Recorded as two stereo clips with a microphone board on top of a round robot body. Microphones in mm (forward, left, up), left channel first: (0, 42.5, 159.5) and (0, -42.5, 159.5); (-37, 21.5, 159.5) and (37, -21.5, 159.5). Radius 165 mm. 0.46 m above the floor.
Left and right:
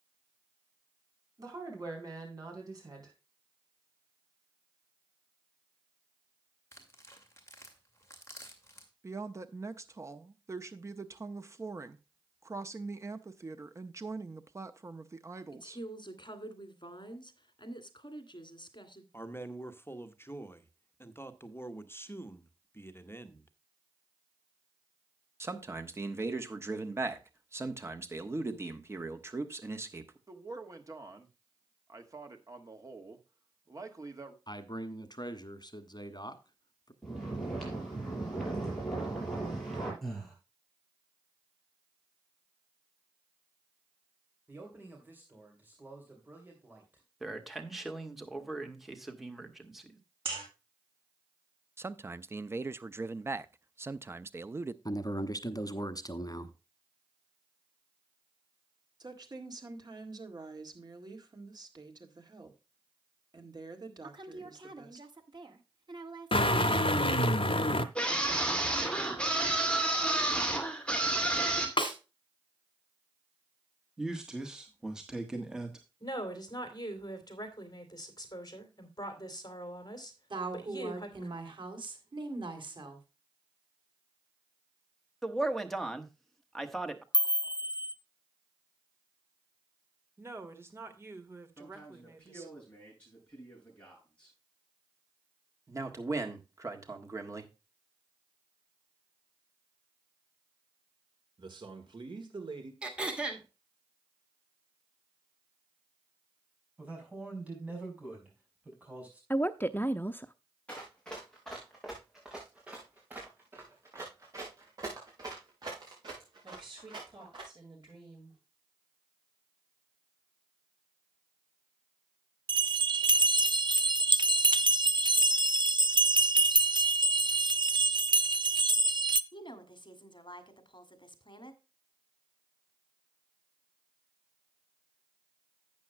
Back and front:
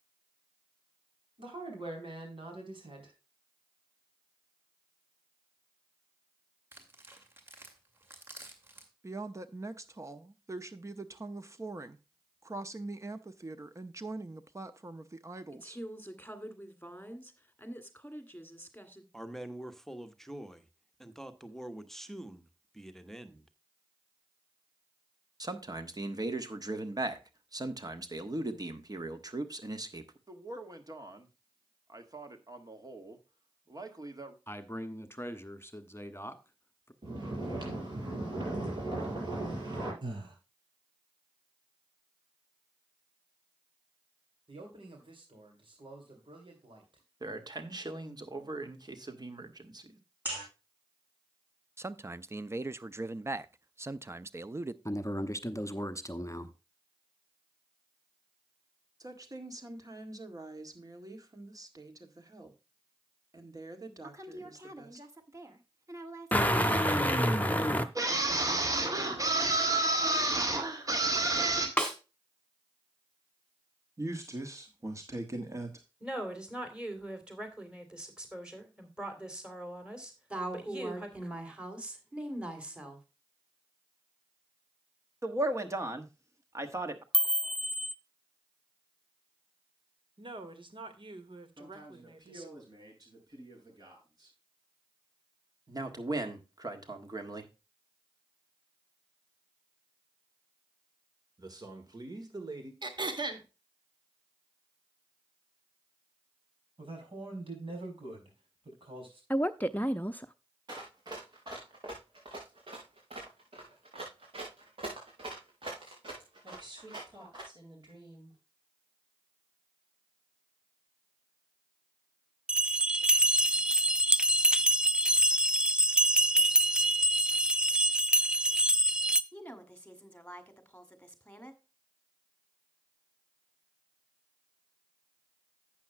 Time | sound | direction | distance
1.4 | a woman speaking | 45° right | 4.5 m
6.7 | tearing paper | 35° left | 2.5 m
9.0 | a woman speaking | 60° right | 1.0 m
15.5 | a woman speaking | 80° left | 2 m
19.1 | a man speaking | 70° left | 1.2 m
25.4 | a man speaking | 45° right | 1.5 m
30.3 | a man speaking | 55° right | 1.7 m
34.5 | a man speaking | 95° left | 1.5 m
37.0 | snoring | 5° left | 6 m
40.0 | breathing | 5° left | 2.5 m
44.5 | a man speaking | 25° right | 3 m
47.2 | a man speaking | straight ahead | 1.9 m
50.2 | a buzzer | 100° right | 5.5 m
51.8 | a man speaking | 60° right | 0.7 m
54.9 | a man speaking | 110° left | 1.3 m
59.0 | a woman speaking | 65° right | 2 m
64.0 | a woman speaking | 80° right | 2 m
66.3 | a drill | 80° left | 0.7 m
68.0 | a scream | 15° left | 2.5 m
71.8 | a snare drum | 70° left | 3 m
74.0 | a man speaking | 10° right | 1.5 m
76.0 | a woman speaking | 50° left | 3.5 m
80.3 | a woman speaking | 105° right | 3 m
85.2 | a man speaking | 5° left | 1.6 m
87.1 | a chime | 60° left | 0.8 m
90.2 | a woman speaking | 30° right | 2.0 m
91.6 | a man speaking | 15° left | 8 m
95.7 | a man speaking | 50° right | 1.9 m
101.4 | a man speaking | 70° right | 1.8 m
102.8 | throat clearing | 15° right | 2.0 m
106.8 | a man speaking | 15° right | 5.5 m
109.3 | a woman speaking | 115° left | 0.8 m
110.7 | running footsteps | 15° left | 5 m
116.4 | a woman speaking | 60° right | 9 m
122.5 | a bell | 110° right | 0.6 m
129.3 | a woman speaking | 80° left | 2 m